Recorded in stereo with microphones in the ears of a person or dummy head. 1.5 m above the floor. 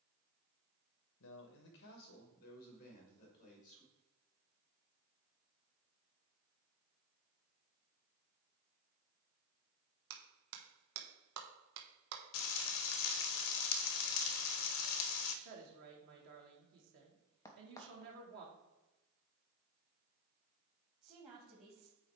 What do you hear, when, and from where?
1.2 s a man speaking: 70° left (ahead or behind), 1.0 m; by 3.8 s 40° left (ahead or behind), 3 m
10.1 s a clap: 80° right, 1.4 m
12.3 s frying: 75° left (ahead or behind), 0.7 m
15.4 s a woman speaking: 60° right (ahead or behind), 1.6 m
17.4 s a crack: 15° left (ahead or behind), 0.8 m
21.0 s a woman speaking: 20° right (ahead or behind), 1.3 m